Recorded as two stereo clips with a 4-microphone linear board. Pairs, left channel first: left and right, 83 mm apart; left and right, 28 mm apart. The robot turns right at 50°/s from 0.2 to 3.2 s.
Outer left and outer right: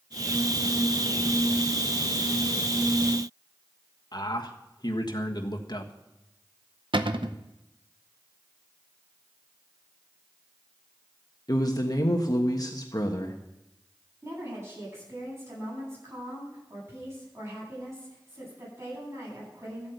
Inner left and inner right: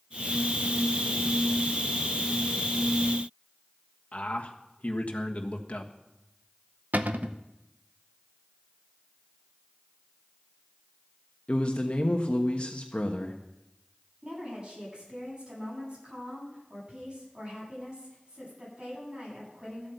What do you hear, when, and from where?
4.1 s a man speaking: 55° left (ahead or behind), 1.5 m
6.9 s a cupboard door: 80° right, 0.8 m
11.5 s a man speaking: 50° left (ahead or behind), 1.1 m
14.2 s a woman speaking: 35° right (ahead or behind), 9.5 m